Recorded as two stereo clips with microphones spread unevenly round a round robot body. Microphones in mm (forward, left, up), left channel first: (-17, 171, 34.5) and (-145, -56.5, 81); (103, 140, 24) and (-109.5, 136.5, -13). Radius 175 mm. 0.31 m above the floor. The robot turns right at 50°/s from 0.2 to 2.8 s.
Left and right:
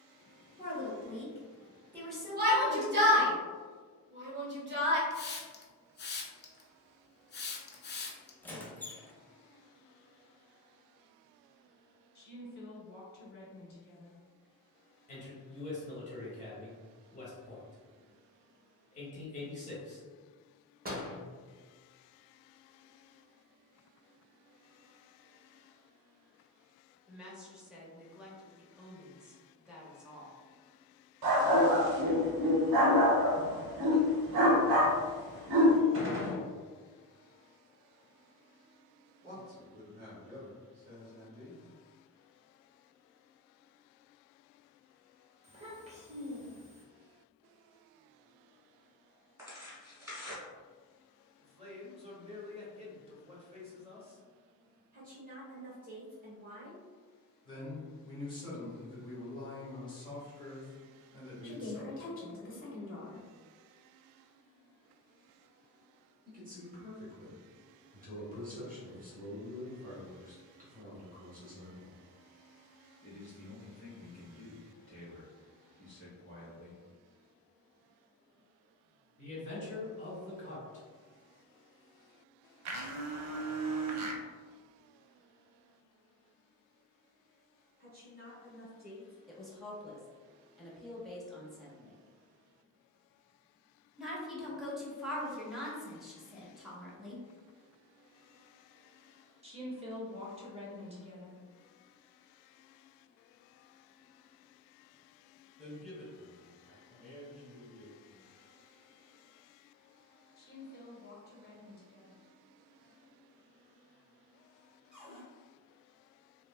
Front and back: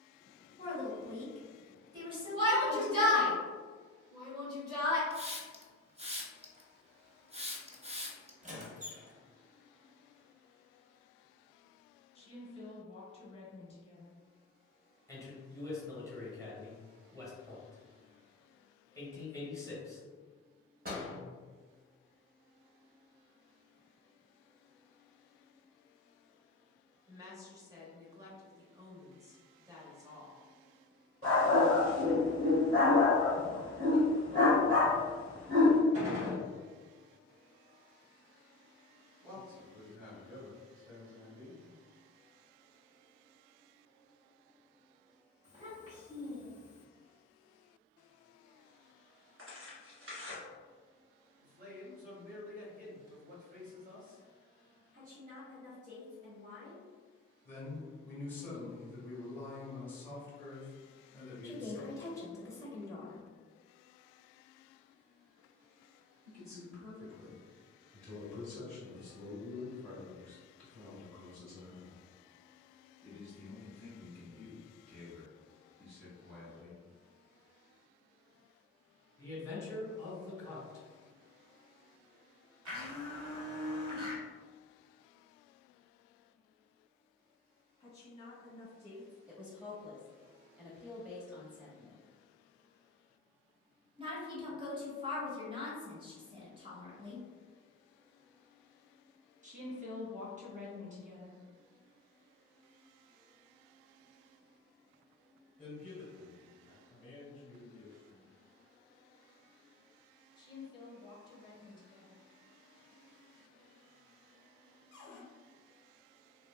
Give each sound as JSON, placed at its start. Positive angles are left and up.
{"t": 0.6, "sound": "a woman speaking", "azimuth_deg": 60, "distance_m": 1.6}
{"t": 2.4, "sound": "a shout", "azimuth_deg": -160, "distance_m": 1.0}
{"t": 5.1, "sound": "a hiss", "azimuth_deg": 115, "distance_m": 0.8}
{"t": 8.4, "sound": "a squeak", "azimuth_deg": 135, "distance_m": 0.9}
{"t": 12.2, "sound": "a woman speaking", "azimuth_deg": 65, "distance_m": 1.4}
{"t": 15.1, "sound": "a man speaking", "azimuth_deg": 80, "distance_m": 1.3}
{"t": 20.9, "sound": "a door slam", "azimuth_deg": -175, "distance_m": 1.0}
{"t": 27.1, "sound": "a woman speaking", "azimuth_deg": 140, "distance_m": 1.1}
{"t": 31.2, "sound": "a dog barking", "azimuth_deg": -115, "distance_m": 0.6}
{"t": 35.9, "sound": "a gunshot", "azimuth_deg": -165, "distance_m": 1.2}
{"t": 39.2, "sound": "a man speaking", "azimuth_deg": -135, "distance_m": 1.6}
{"t": 45.4, "sound": "a child speaking", "azimuth_deg": 175, "distance_m": 1.3}
{"t": 49.4, "sound": "tearing paper", "azimuth_deg": 160, "distance_m": 1.4}
{"t": 51.4, "sound": "a man speaking", "azimuth_deg": 170, "distance_m": 1.4}
{"t": 54.9, "sound": "a woman speaking", "azimuth_deg": -175, "distance_m": 1.3}
{"t": 57.5, "sound": "a man speaking", "azimuth_deg": 90, "distance_m": 1.7}
{"t": 61.4, "sound": "a woman speaking", "azimuth_deg": 80, "distance_m": 1.2}
{"t": 66.2, "sound": "a man speaking", "azimuth_deg": -110, "distance_m": 1.3}
{"t": 73.0, "sound": "a man speaking", "azimuth_deg": 175, "distance_m": 1.7}
{"t": 79.2, "sound": "a man speaking", "azimuth_deg": 85, "distance_m": 1.5}
{"t": 82.7, "sound": "a blender", "azimuth_deg": -150, "distance_m": 0.5}
{"t": 87.8, "sound": "a woman speaking", "azimuth_deg": -70, "distance_m": 1.1}
{"t": 89.3, "sound": "a woman speaking", "azimuth_deg": 125, "distance_m": 1.0}
{"t": 94.0, "sound": "a woman speaking", "azimuth_deg": 140, "distance_m": 1.2}
{"t": 99.4, "sound": "a woman speaking", "azimuth_deg": 170, "distance_m": 1.2}
{"t": 105.6, "sound": "a man speaking", "azimuth_deg": -5, "distance_m": 1.3}
{"t": 110.4, "sound": "a woman speaking", "azimuth_deg": 75, "distance_m": 1.2}
{"t": 114.9, "sound": "a cupboard door", "azimuth_deg": -30, "distance_m": 0.5}